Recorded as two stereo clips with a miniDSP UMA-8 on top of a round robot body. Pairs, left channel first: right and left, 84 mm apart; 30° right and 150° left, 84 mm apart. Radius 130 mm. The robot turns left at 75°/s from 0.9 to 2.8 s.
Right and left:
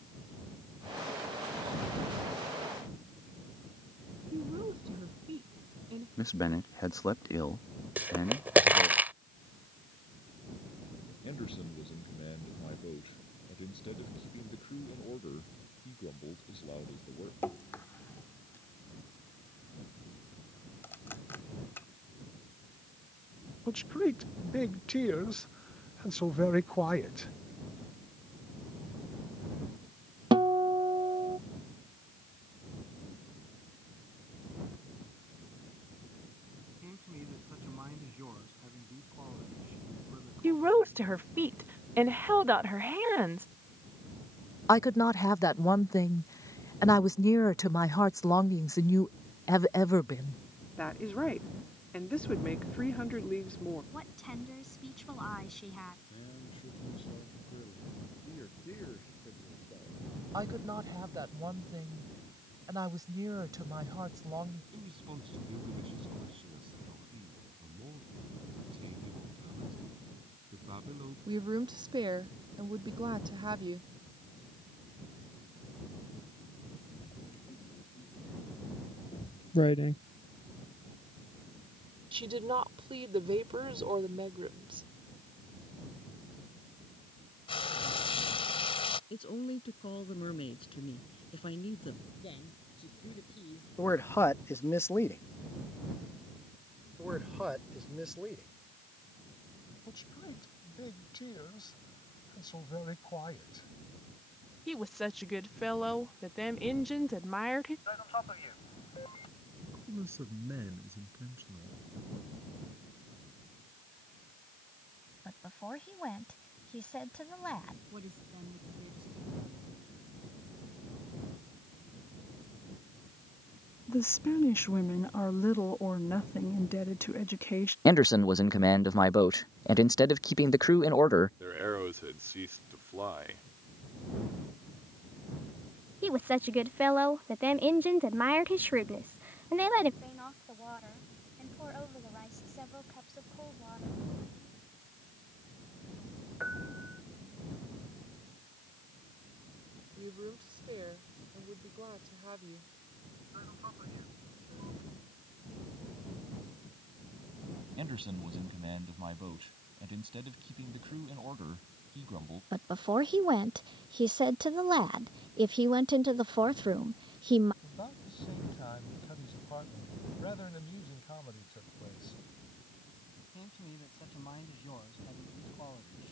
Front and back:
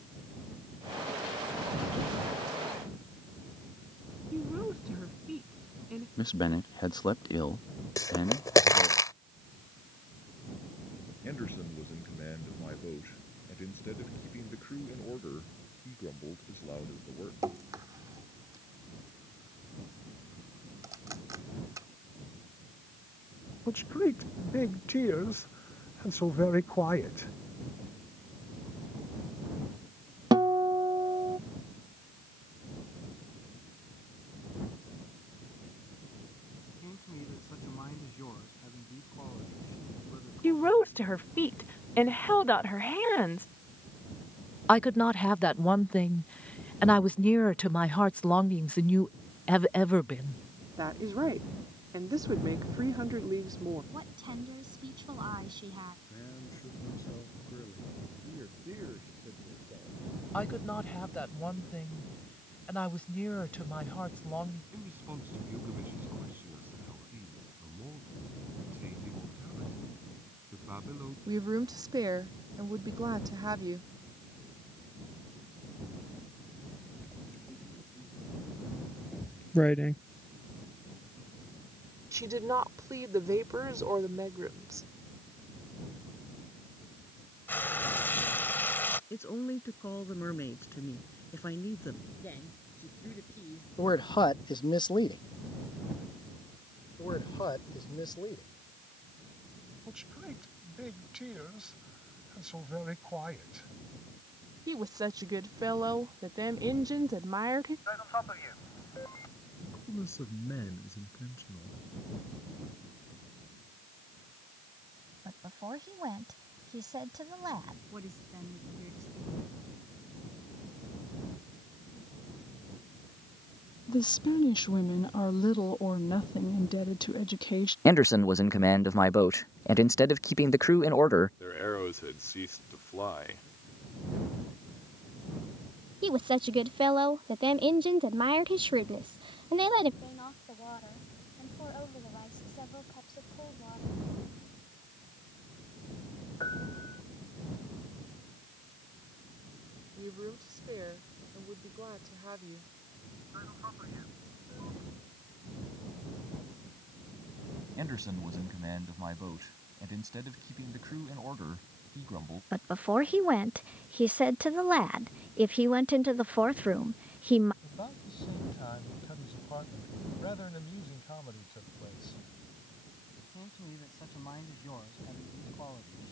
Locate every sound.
4.3 s a woman speaking: 70° left
6.2 s a man speaking: 50° right
8.0 s a pop: 20° left
11.2 s a man speaking: 95° right
17.4 s dripping: 155° right
23.7 s a man speaking: 15° right
30.3 s a guitar: 110° left
36.8 s a man speaking: 25° left
40.4 s a woman speaking: 30° left
44.7 s a woman speaking: 95° right
50.8 s a woman speaking: 165° right
53.9 s a woman speaking: 175° right
56.1 s a man speaking: 80° right
58.2 s a man speaking: 150° right
60.3 s a woman speaking: 45° left
64.7 s a man speaking: 80° left
71.3 s a woman speaking: 110° left
77.0 s writing: 110° right
82.1 s a woman speaking: 95° left
87.5 s frying: 100° right
89.1 s a woman speaking: 90° right
92.2 s a man speaking: 100° right
93.8 s a man speaking: 35° right
97.0 s a man speaking: 5° left
99.9 s a man speaking: 125° right
104.7 s a woman speaking: 175° right
107.9 s a man speaking: 85° right
109.6 s a man speaking: 30° left
115.2 s a woman speaking: 165° right
117.9 s a woman speaking: 95° left
123.9 s a woman speaking: 30° right
127.8 s a man speaking: 70° right
131.4 s a man speaking: 30° left
136.0 s a woman speaking: 160° left
140.0 s a woman speaking: straight ahead
146.4 s a piano: 10° left
150.0 s a woman speaking: 110° left
153.3 s a man speaking: 100° left
157.8 s a man speaking: 100° left
162.5 s a woman speaking: 80° left
167.6 s a man speaking: 60° right
173.3 s a man speaking: 75° right